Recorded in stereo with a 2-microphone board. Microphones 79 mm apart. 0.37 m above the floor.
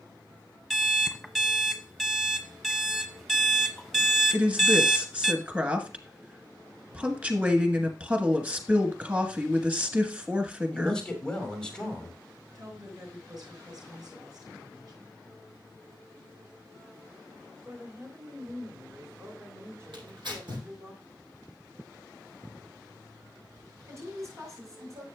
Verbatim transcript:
"It is this," said Kraft, punctuating in a puddle of spilled coffee with a stiff forefinger. "You must get well and strong." Tell her they're going to be close for Christmas. For the heavenly luminaries over nature, continues buses until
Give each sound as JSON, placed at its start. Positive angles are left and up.
{"t": 0.7, "sound": "an alarm clock", "side_deg": 0, "distance_m": 0.9}
{"t": 4.3, "sound": "a woman speaking", "side_deg": -20, "distance_m": 1.9}
{"t": 10.7, "sound": "a man speaking", "side_deg": 10, "distance_m": 2.5}
{"t": 12.6, "sound": "a woman speaking", "side_deg": -55, "distance_m": 5.5}
{"t": 17.6, "sound": "a woman speaking", "side_deg": -40, "distance_m": 1.8}
{"t": 19.9, "sound": "tearing paper", "side_deg": -80, "distance_m": 6.5}
{"t": 23.9, "sound": "a woman speaking", "side_deg": -40, "distance_m": 6.5}